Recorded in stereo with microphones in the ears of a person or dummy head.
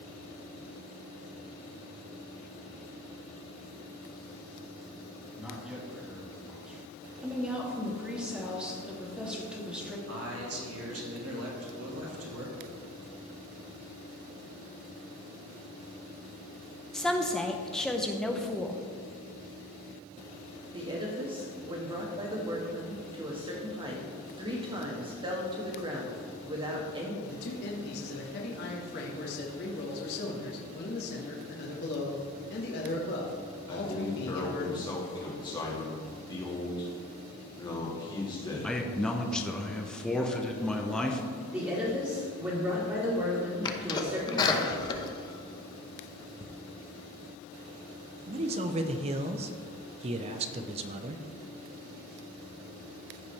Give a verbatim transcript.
Not yet ready. Coming out from the priest's house, the professor took a straight eyes, ears, and inner left to the left to her. Some say it shows you're no fool. The edifice, when brought by the workmen to a certain height, three times fell to the ground without any. The two end pieces of a heavy iron frame were set three rolls or cylinders, one in the center, another below, and the other above. All three being inverted. The old, no, he's dead. I acknowledge that I have forfeited my life. The edifice, when brought by the workmen to a certain height. What is over the hills? He had asked of his mother.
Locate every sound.
5.4 s a man speaking: 5° right (ahead or behind), 1.8 m
7.2 s a woman speaking: 5° right (ahead or behind), 1.9 m
10.1 s a man speaking: 75° right (ahead or behind), 2 m
16.9 s a woman speaking: centre (ahead or behind), 0.7 m
20.7 s a woman speaking: 25° right (ahead or behind), 1.8 m
27.2 s a man speaking: 55° left (ahead or behind), 1.4 m
33.7 s a man speaking: 20° left (ahead or behind), 2 m
38.6 s a man speaking: centre (ahead or behind), 0.8 m
41.5 s a woman speaking: 15° right (ahead or behind), 2.5 m
43.6 s a sneeze: 20° left (ahead or behind), 1.0 m
48.3 s a man speaking: 35° right (ahead or behind), 0.6 m